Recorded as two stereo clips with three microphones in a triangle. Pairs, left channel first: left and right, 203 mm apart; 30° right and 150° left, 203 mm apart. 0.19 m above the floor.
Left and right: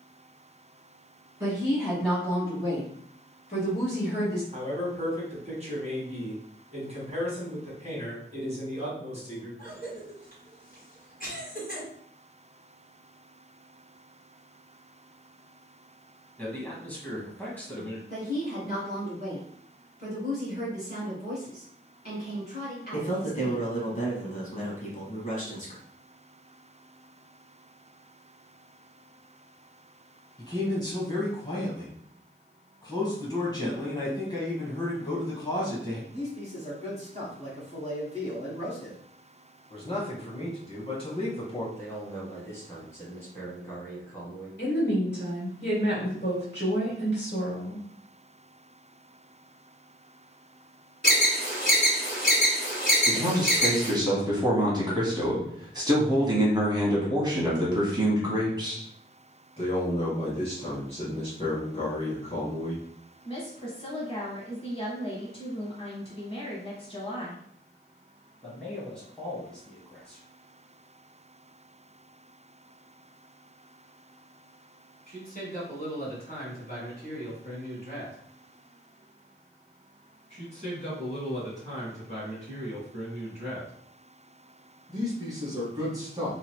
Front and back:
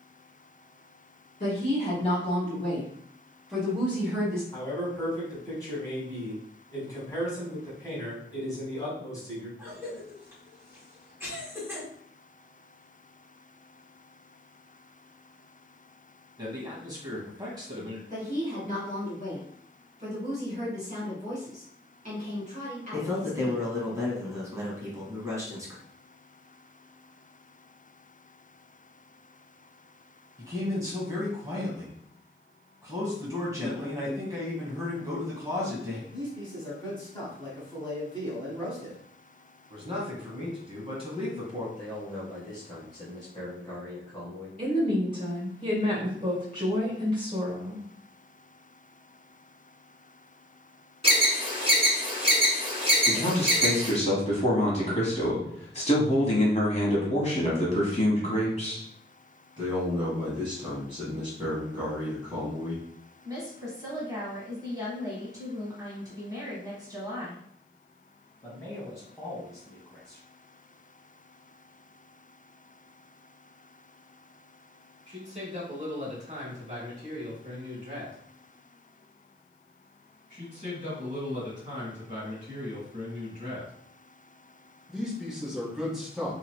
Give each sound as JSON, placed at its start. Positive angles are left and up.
{"t": 1.4, "sound": "a woman speaking", "azimuth_deg": -15, "distance_m": 1.5}
{"t": 4.5, "sound": "a man speaking", "azimuth_deg": -90, "distance_m": 1.5}
{"t": 9.6, "sound": "a cough", "azimuth_deg": 75, "distance_m": 1.8}
{"t": 16.4, "sound": "a man speaking", "azimuth_deg": 155, "distance_m": 1.0}
{"t": 18.1, "sound": "a woman speaking", "azimuth_deg": 110, "distance_m": 1.8}
{"t": 22.9, "sound": "a man speaking", "azimuth_deg": 85, "distance_m": 1.2}
{"t": 30.4, "sound": "a man speaking", "azimuth_deg": 110, "distance_m": 1.0}
{"t": 36.1, "sound": "a man speaking", "azimuth_deg": -80, "distance_m": 1.5}
{"t": 39.7, "sound": "a man speaking", "azimuth_deg": 120, "distance_m": 1.2}
{"t": 41.8, "sound": "a man speaking", "azimuth_deg": 20, "distance_m": 1.2}
{"t": 44.6, "sound": "a woman speaking", "azimuth_deg": 95, "distance_m": 1.9}
{"t": 51.0, "sound": "an alarm", "azimuth_deg": 100, "distance_m": 1.4}
{"t": 53.1, "sound": "a man speaking", "azimuth_deg": -40, "distance_m": 1.2}
{"t": 59.6, "sound": "a man speaking", "azimuth_deg": 115, "distance_m": 1.1}
{"t": 63.2, "sound": "a woman speaking", "azimuth_deg": 100, "distance_m": 1.0}
{"t": 68.4, "sound": "a man speaking", "azimuth_deg": 10, "distance_m": 1.1}
{"t": 75.1, "sound": "a man speaking", "azimuth_deg": 110, "distance_m": 1.5}
{"t": 80.3, "sound": "a man speaking", "azimuth_deg": 120, "distance_m": 1.9}
{"t": 84.9, "sound": "a man speaking", "azimuth_deg": -125, "distance_m": 1.2}